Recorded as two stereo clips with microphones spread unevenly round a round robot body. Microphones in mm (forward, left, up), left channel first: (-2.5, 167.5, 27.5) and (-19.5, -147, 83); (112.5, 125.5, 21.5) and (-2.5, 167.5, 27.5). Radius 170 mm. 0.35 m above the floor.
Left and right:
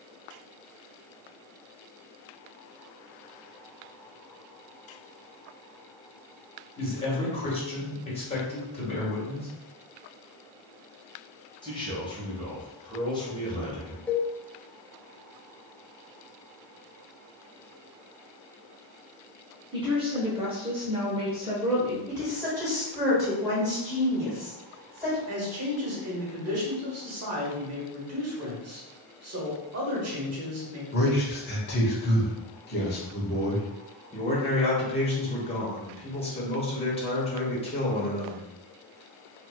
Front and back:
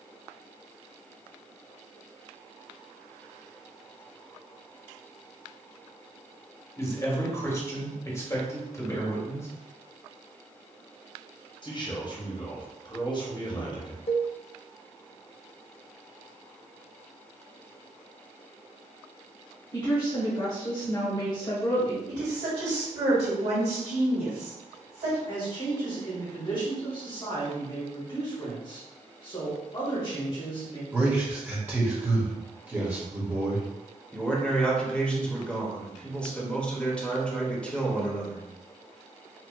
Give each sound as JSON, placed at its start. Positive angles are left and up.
{"t": 6.8, "sound": "a man speaking", "azimuth_deg": 35, "distance_m": 1.8}
{"t": 11.6, "sound": "a man speaking", "azimuth_deg": 20, "distance_m": 1.4}
{"t": 14.1, "sound": "a cowbell", "azimuth_deg": 5, "distance_m": 0.9}
{"t": 19.7, "sound": "a woman speaking", "azimuth_deg": -15, "distance_m": 1.1}
{"t": 22.1, "sound": "a woman speaking", "azimuth_deg": 180, "distance_m": 1.8}
{"t": 25.3, "sound": "a man speaking", "azimuth_deg": -60, "distance_m": 1.5}
{"t": 30.9, "sound": "a man speaking", "azimuth_deg": 90, "distance_m": 1.4}
{"t": 34.1, "sound": "a man speaking", "azimuth_deg": 50, "distance_m": 1.4}